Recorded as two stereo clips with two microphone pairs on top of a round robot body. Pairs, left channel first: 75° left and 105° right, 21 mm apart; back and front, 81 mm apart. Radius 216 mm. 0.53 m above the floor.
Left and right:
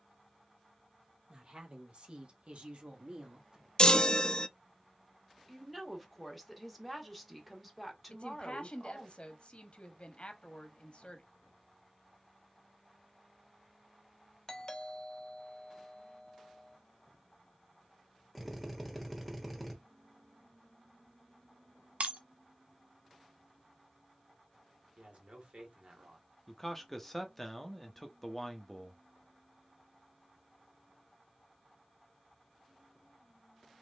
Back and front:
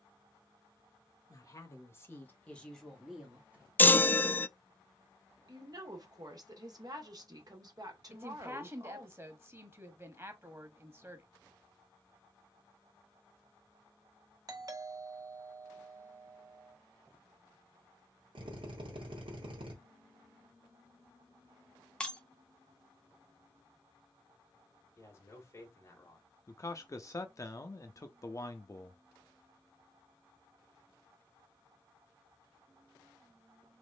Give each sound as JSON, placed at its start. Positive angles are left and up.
{"t": 1.3, "sound": "a woman speaking", "azimuth_deg": -140, "distance_m": 2.0}
{"t": 3.8, "sound": "a chime", "azimuth_deg": 125, "distance_m": 0.6}
{"t": 5.5, "sound": "a woman speaking", "azimuth_deg": -25, "distance_m": 1.7}
{"t": 8.1, "sound": "a woman speaking", "azimuth_deg": 60, "distance_m": 1.5}
{"t": 14.5, "sound": "a doorbell", "azimuth_deg": 25, "distance_m": 1.4}
{"t": 18.4, "sound": "a drill", "azimuth_deg": -15, "distance_m": 1.1}
{"t": 22.0, "sound": "breaking glass", "azimuth_deg": -95, "distance_m": 0.5}
{"t": 25.0, "sound": "a man speaking", "azimuth_deg": -125, "distance_m": 2.0}
{"t": 26.5, "sound": "a man speaking", "azimuth_deg": 160, "distance_m": 0.9}